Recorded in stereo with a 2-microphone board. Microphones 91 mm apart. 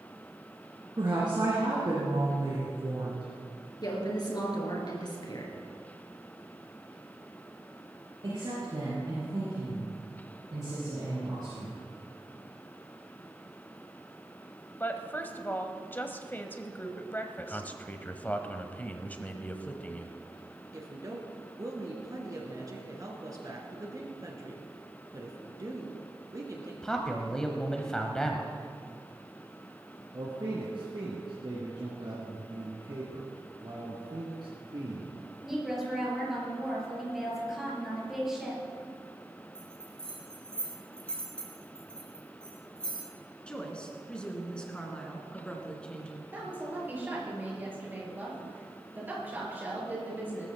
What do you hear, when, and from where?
1.0 s a woman speaking: 50° right (ahead or behind), 2.5 m
3.8 s a woman speaking: 45° left (ahead or behind), 4 m
8.2 s a woman speaking: 50° right (ahead or behind), 6 m
14.8 s a woman speaking: 20° left (ahead or behind), 1.1 m
17.4 s a man speaking: 15° left (ahead or behind), 0.9 m
20.7 s a woman speaking: 40° right (ahead or behind), 3 m
26.8 s a man speaking: 5° left (ahead or behind), 1.1 m
30.1 s a man speaking: 55° right (ahead or behind), 2.5 m
35.4 s a woman speaking: 5° right (ahead or behind), 5.5 m
39.5 s a bell: 10° left (ahead or behind), 3.5 m
43.5 s a woman speaking: 10° left (ahead or behind), 2.5 m
46.3 s a woman speaking: 20° right (ahead or behind), 5 m